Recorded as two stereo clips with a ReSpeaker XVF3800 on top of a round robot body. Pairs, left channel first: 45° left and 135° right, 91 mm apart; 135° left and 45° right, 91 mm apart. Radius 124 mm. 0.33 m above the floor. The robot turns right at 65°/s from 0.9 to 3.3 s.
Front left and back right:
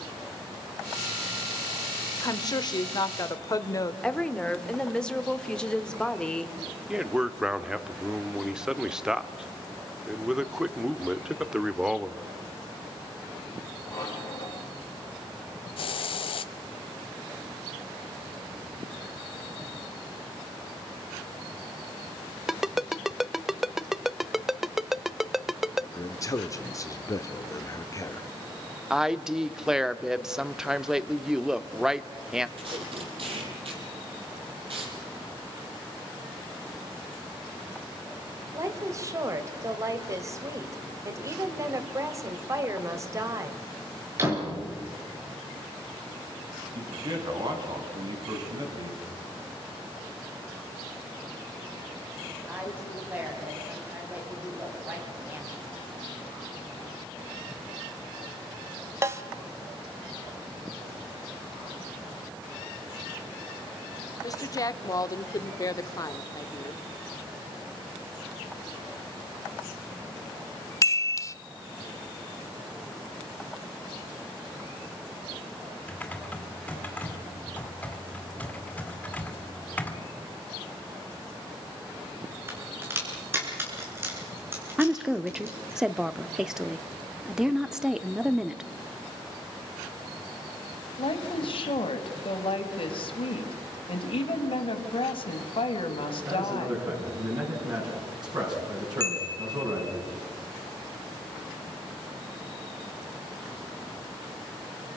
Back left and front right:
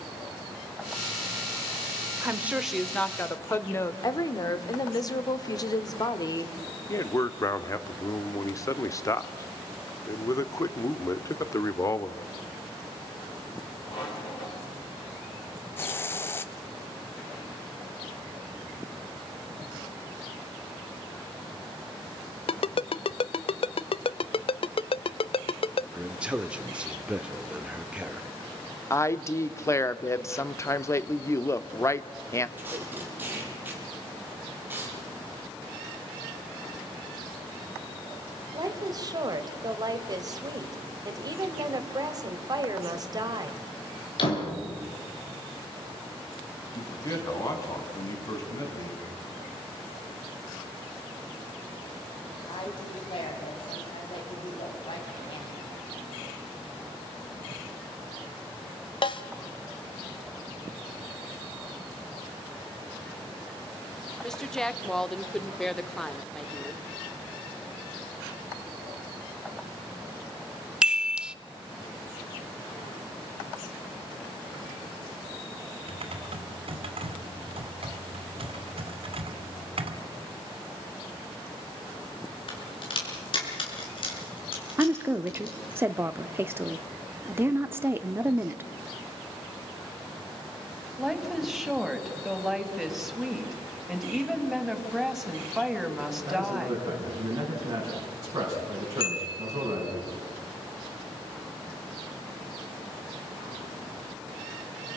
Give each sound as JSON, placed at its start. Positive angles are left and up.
{"t": 2.2, "sound": "a woman speaking", "azimuth_deg": 10, "distance_m": 1.5}
{"t": 4.0, "sound": "a woman speaking", "azimuth_deg": 120, "distance_m": 1.7}
{"t": 6.9, "sound": "a man speaking", "azimuth_deg": 145, "distance_m": 1.2}
{"t": 13.9, "sound": "a squeak", "azimuth_deg": 100, "distance_m": 6.5}
{"t": 15.8, "sound": "a hiss", "azimuth_deg": 70, "distance_m": 0.6}
{"t": 22.5, "sound": "a ringtone", "azimuth_deg": 140, "distance_m": 0.6}
{"t": 25.9, "sound": "a man speaking", "azimuth_deg": 25, "distance_m": 1.1}
{"t": 28.9, "sound": "a woman speaking", "azimuth_deg": 145, "distance_m": 1.0}
{"t": 32.6, "sound": "tape being pulled", "azimuth_deg": -115, "distance_m": 4.5}
{"t": 38.5, "sound": "a woman speaking", "azimuth_deg": -85, "distance_m": 2.5}
{"t": 44.2, "sound": "a door slam", "azimuth_deg": 160, "distance_m": 5.5}
{"t": 46.7, "sound": "a man speaking", "azimuth_deg": -175, "distance_m": 5.0}
{"t": 52.5, "sound": "a woman speaking", "azimuth_deg": 155, "distance_m": 3.5}
{"t": 59.0, "sound": "a snare drum", "azimuth_deg": 165, "distance_m": 1.3}
{"t": 64.2, "sound": "a woman speaking", "azimuth_deg": 55, "distance_m": 1.2}
{"t": 70.8, "sound": "a chime", "azimuth_deg": 30, "distance_m": 0.7}
{"t": 75.9, "sound": "typing on a keyboard", "azimuth_deg": -30, "distance_m": 2.0}
{"t": 82.5, "sound": "a crack", "azimuth_deg": 160, "distance_m": 6.0}
{"t": 84.8, "sound": "a woman speaking", "azimuth_deg": -60, "distance_m": 1.0}
{"t": 91.0, "sound": "a woman speaking", "azimuth_deg": 40, "distance_m": 2.5}
{"t": 96.3, "sound": "a man speaking", "azimuth_deg": -95, "distance_m": 5.0}
{"t": 99.0, "sound": "a chime", "azimuth_deg": 110, "distance_m": 2.0}